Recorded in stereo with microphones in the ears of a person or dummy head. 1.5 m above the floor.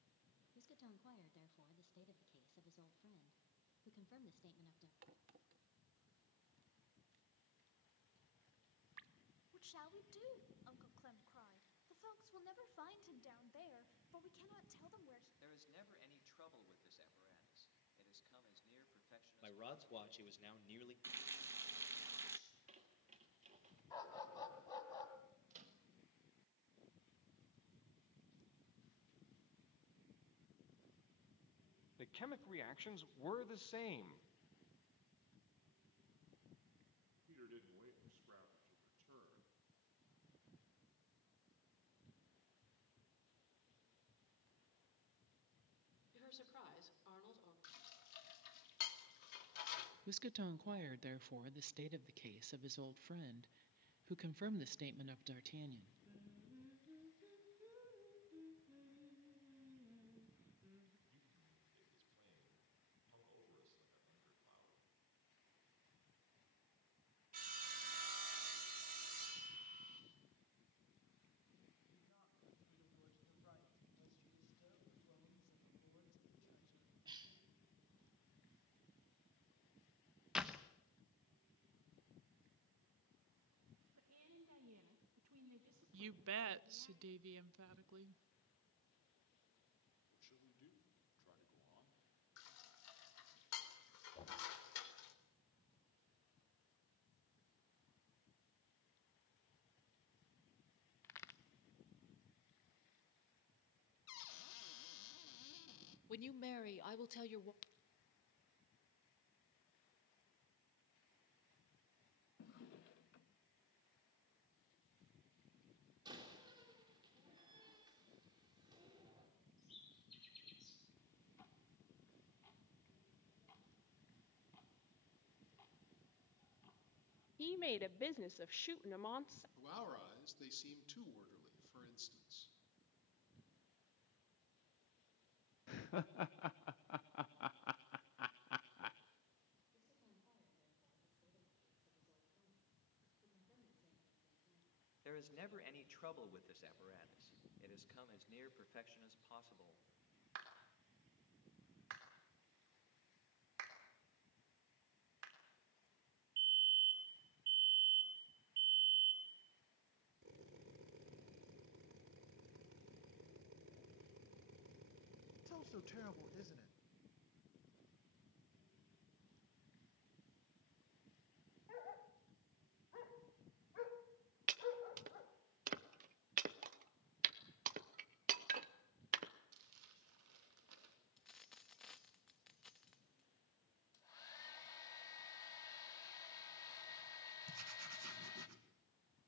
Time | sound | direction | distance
0.6 | a woman speaking | 60° left (ahead or behind) | 1.3 m
5.0 | a crack | 30° right (ahead or behind) | 0.5 m
9.5 | a woman speaking | 60° left (ahead or behind) | 1.7 m
15.4 | a man speaking | 80° left | 2.5 m
19.4 | a man speaking | 40° left (ahead or behind) | 2 m
21.0 | a running tap | 15° right (ahead or behind) | 0.9 m
22.5 | a squeak | 40° right (ahead or behind) | 2.5 m
23.9 | a dog barking | 20° left (ahead or behind) | 3 m
25.5 | a microwave | 35° right (ahead or behind) | 1.8 m
32.0 | a man speaking | 20° left (ahead or behind) | 0.8 m
37.3 | a man speaking | 75° right (ahead or behind) | 2 m
42.3 | footsteps | 15° left (ahead or behind) | 7.5 m
46.1 | a woman speaking | 65° left (ahead or behind) | 4.5 m
47.6 | dishes clattering | 50° left (ahead or behind) | 2.5 m
50.1 | a woman speaking | 45° right (ahead or behind) | 0.6 m
56.0 | singing | 10° right (ahead or behind) | 3 m
61.1 | a man speaking | 65° right (ahead or behind) | 6.5 m
67.3 | sawing | 45° right (ahead or behind) | 2.5 m
71.9 | a woman speaking | 85° left | 7 m
77.0 | a cough | 20° right (ahead or behind) | 3.5 m
80.3 | a door slam | 5° right (ahead or behind) | 0.9 m
84.0 | a woman speaking | 80° right | 2 m
85.9 | a woman speaking | 65° right (ahead or behind) | 0.6 m
90.1 | a man speaking | 85° left | 3.5 m
92.4 | dishes clattering | 80° left | 4 m
94.2 | knocking | 25° left (ahead or behind) | 3.5 m
101.0 | a crack | 15° left (ahead or behind) | 0.8 m
104.1 | a cupboard door | 75° left (ahead or behind) | 1.2 m
106.1 | a woman speaking | 45° left (ahead or behind) | 0.9 m
107.6 | a crack | 45° left (ahead or behind) | 0.8 m
112.4 | a drawer | 40° left (ahead or behind) | 0.9 m
116.0 | a door slam | 20° right (ahead or behind) | 3.5 m
119.6 | a bird | 5° left (ahead or behind) | 6.5 m
121.0 | ticking | 15° left (ahead or behind) | 2.5 m
127.4 | a woman speaking | 15° left (ahead or behind) | 0.5 m
129.6 | a man speaking | 75° left (ahead or behind) | 3 m
135.7 | laughter | 70° left (ahead or behind) | 0.7 m
139.7 | a woman speaking | centre (ahead or behind) | 7 m
145.1 | a man speaking | 35° left (ahead or behind) | 1.9 m
150.3 | a clap | 70° right (ahead or behind) | 3 m
156.4 | a fire alarm | 50° right (ahead or behind) | 4 m
160.2 | a drill | 60° right (ahead or behind) | 3.5 m
165.5 | a man speaking | 50° left (ahead or behind) | 0.9 m
171.7 | a dog barking | 50° left (ahead or behind) | 1.9 m
174.5 | chopping | 40° right (ahead or behind) | 0.7 m
179.5 | crumpling | 80° right | 3 m
181.2 | a dropped coin | centre (ahead or behind) | 1.0 m
183.9 | a hair dryer | 20° left (ahead or behind) | 1.5 m
187.5 | writing | 85° right | 1.8 m